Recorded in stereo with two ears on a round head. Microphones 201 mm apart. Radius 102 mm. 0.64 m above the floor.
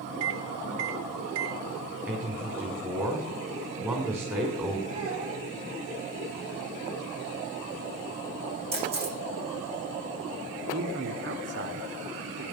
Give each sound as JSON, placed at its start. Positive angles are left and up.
{"t": 0.2, "sound": "a microwave", "side_deg": -65, "distance_m": 1.3}
{"t": 2.1, "sound": "a man speaking", "side_deg": -10, "distance_m": 2.5}
{"t": 4.9, "sound": "a child speaking", "side_deg": -20, "distance_m": 9.5}
{"t": 8.7, "sound": "a camera shutter", "side_deg": -30, "distance_m": 9.0}
{"t": 10.7, "sound": "a man speaking", "side_deg": -55, "distance_m": 1.7}